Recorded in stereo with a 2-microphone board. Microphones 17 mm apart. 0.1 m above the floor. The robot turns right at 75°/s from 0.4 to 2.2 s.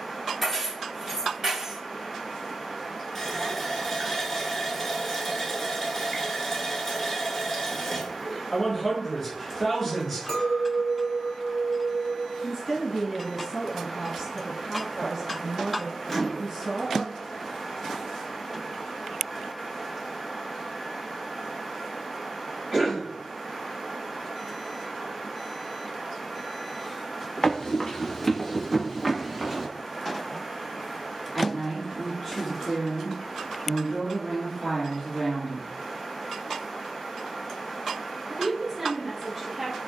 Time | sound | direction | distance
0.4 | keys jangling | centre (ahead or behind) | 1.1 m
3.1 | a running tap | 20° left (ahead or behind) | 0.8 m
8.5 | a man speaking | 15° left (ahead or behind) | 1.1 m
10.3 | a clink | 50° left (ahead or behind) | 1.1 m
12.4 | a woman speaking | 20° right (ahead or behind) | 1.4 m
16.1 | a microwave | 20° left (ahead or behind) | 0.9 m
22.7 | a cough | 5° right (ahead or behind) | 1.4 m
27.4 | running footsteps | 45° left (ahead or behind) | 1.1 m
31.4 | a woman speaking | 5° left (ahead or behind) | 1.4 m
38.3 | a woman speaking | 10° right (ahead or behind) | 1.4 m